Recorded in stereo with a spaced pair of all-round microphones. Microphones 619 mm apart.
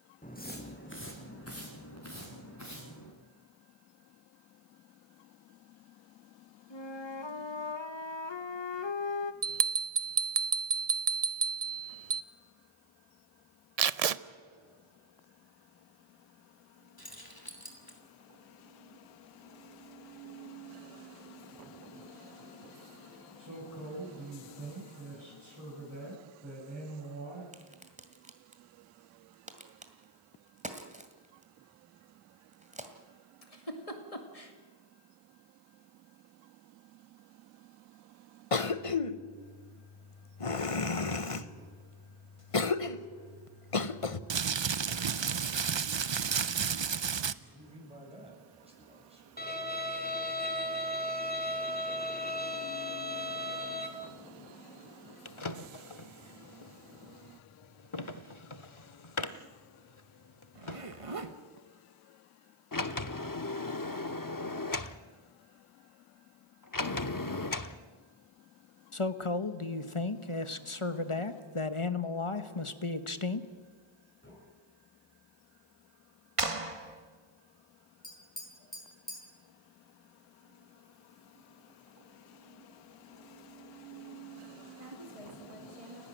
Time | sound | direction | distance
0.2 | footsteps | 15° left (ahead or behind) | 2.5 m
6.7 | a flute | 50° left (ahead or behind) | 0.9 m
9.4 | a bell | 75° right (ahead or behind) | 1.0 m
13.8 | tape being pulled | 80° right | 0.7 m
17.0 | keys jangling | 35° left (ahead or behind) | 3 m
23.4 | a man speaking | 25° right (ahead or behind) | 8 m
27.5 | a crack | 10° right (ahead or behind) | 2 m
33.4 | a giggle | 75° left (ahead or behind) | 2.5 m
38.5 | a cough | 65° left (ahead or behind) | 1.0 m
44.3 | crumpling | 50° right (ahead or behind) | 0.6 m
47.4 | a man speaking | 10° right (ahead or behind) | 7.5 m
49.4 | a violin | 15° left (ahead or behind) | 2.5 m
55.2 | a drawer | 55° left (ahead or behind) | 1.1 m
60.5 | a zipper | 65° right (ahead or behind) | 1.5 m
62.7 | a sliding door | 35° left (ahead or behind) | 0.8 m
68.9 | a man speaking | 55° left (ahead or behind) | 1.3 m
74.2 | breathing | 20° left (ahead or behind) | 7 m
76.4 | a clap | 65° right (ahead or behind) | 1.9 m
78.0 | tapping | 15° left (ahead or behind) | 6.5 m
84.8 | a woman speaking | 65° right (ahead or behind) | 2.5 m